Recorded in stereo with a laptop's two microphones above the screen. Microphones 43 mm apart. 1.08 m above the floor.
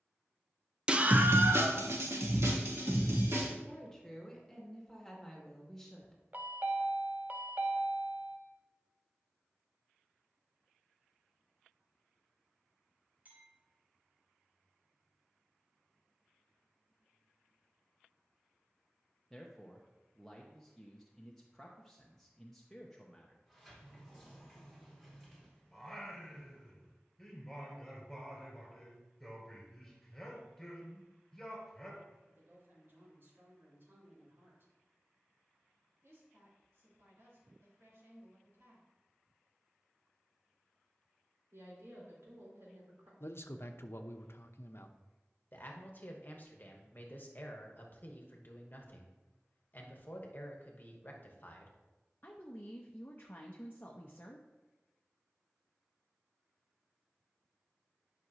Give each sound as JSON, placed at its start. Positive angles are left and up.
{"t": 0.9, "sound": "a scream", "side_deg": -20, "distance_m": 0.7}
{"t": 3.6, "sound": "a woman speaking", "side_deg": 5, "distance_m": 2.0}
{"t": 6.3, "sound": "a chime", "side_deg": -40, "distance_m": 0.9}
{"t": 13.2, "sound": "a clink", "side_deg": -40, "distance_m": 3.0}
{"t": 19.3, "sound": "a man speaking", "side_deg": 5, "distance_m": 0.9}
{"t": 23.5, "sound": "a sliding door", "side_deg": -5, "distance_m": 3.5}
{"t": 25.7, "sound": "singing", "side_deg": 0, "distance_m": 4.0}
{"t": 32.3, "sound": "a woman speaking", "side_deg": -50, "distance_m": 3.5}
{"t": 36.0, "sound": "a woman speaking", "side_deg": -75, "distance_m": 3.0}
{"t": 41.5, "sound": "a woman speaking", "side_deg": -75, "distance_m": 4.0}
{"t": 43.2, "sound": "a man speaking", "side_deg": 55, "distance_m": 0.8}
{"t": 45.5, "sound": "a man speaking", "side_deg": 45, "distance_m": 1.2}
{"t": 52.2, "sound": "a woman speaking", "side_deg": 40, "distance_m": 0.6}